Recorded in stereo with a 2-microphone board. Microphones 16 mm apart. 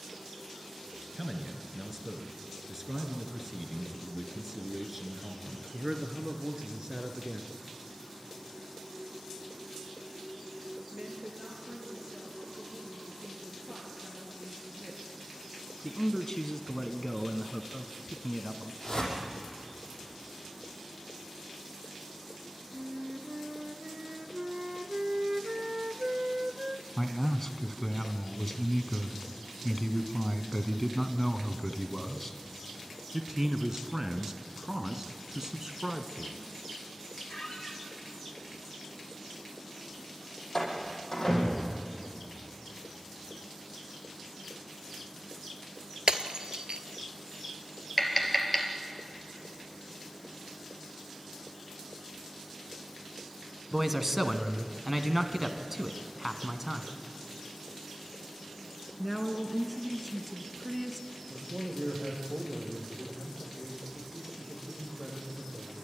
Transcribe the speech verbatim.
Kameniev now spoke, describing the proceedings of the Reconciliation Conference. He heard the hum of voices and sat up again. The Ember chooses to let it go in the hope of picking it up on fire. I asked if the animal was any good, and he replied that he did not know how good he was. Fifteen of his friends promised to subscribe to it. Boys are so unruly, and I do not get up to it half my time. Now I will introduce you to the prettiest...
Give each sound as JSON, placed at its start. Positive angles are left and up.
{"t": 1.1, "sound": "a man speaking", "side_deg": -25, "distance_m": 2.5}
{"t": 5.7, "sound": "a man speaking", "side_deg": -55, "distance_m": 2.0}
{"t": 10.9, "sound": "a woman speaking", "side_deg": -65, "distance_m": 4.0}
{"t": 15.8, "sound": "a man speaking", "side_deg": 30, "distance_m": 1.1}
{"t": 18.8, "sound": "a whoosh", "side_deg": 45, "distance_m": 6.0}
{"t": 22.7, "sound": "a flute", "side_deg": -65, "distance_m": 1.0}
{"t": 27.0, "sound": "a man speaking", "side_deg": 20, "distance_m": 1.4}
{"t": 33.1, "sound": "a man speaking", "side_deg": -35, "distance_m": 1.3}
{"t": 37.3, "sound": "a squeak", "side_deg": 55, "distance_m": 5.0}
{"t": 40.5, "sound": "a door slam", "side_deg": 30, "distance_m": 5.5}
{"t": 46.1, "sound": "breaking glass", "side_deg": -70, "distance_m": 1.1}
{"t": 48.0, "sound": "tapping", "side_deg": 5, "distance_m": 2.5}
{"t": 53.7, "sound": "a man speaking", "side_deg": -25, "distance_m": 1.4}
{"t": 59.0, "sound": "a woman speaking", "side_deg": 0, "distance_m": 2.0}
{"t": 61.3, "sound": "a man speaking", "side_deg": -10, "distance_m": 5.5}